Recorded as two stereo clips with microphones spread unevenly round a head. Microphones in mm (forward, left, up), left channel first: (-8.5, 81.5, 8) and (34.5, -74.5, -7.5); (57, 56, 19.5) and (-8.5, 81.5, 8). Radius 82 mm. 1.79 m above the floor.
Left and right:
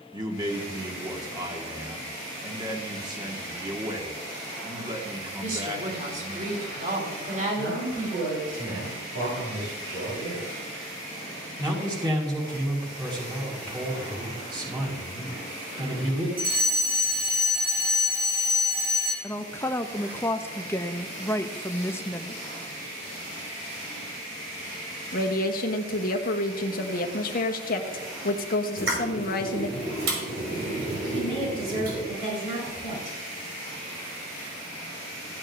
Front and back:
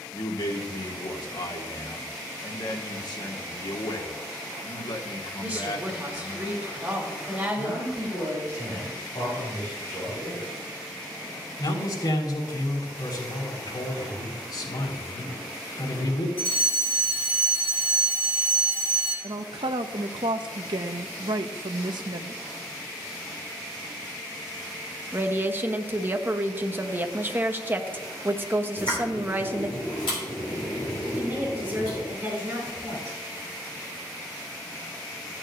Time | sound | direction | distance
0.1 | a man speaking | 5° right | 2.0 m
5.4 | a woman speaking | 120° right | 4 m
7.5 | a man speaking | 70° right | 6 m
11.6 | a man speaking | 10° right | 5.5 m
16.4 | a fire alarm | 40° right | 4.5 m
19.2 | a woman speaking | 175° left | 0.6 m
25.1 | a woman speaking | 95° left | 1.1 m
28.8 | a pop | 75° right | 5.5 m
31.1 | a woman speaking | 130° right | 4.5 m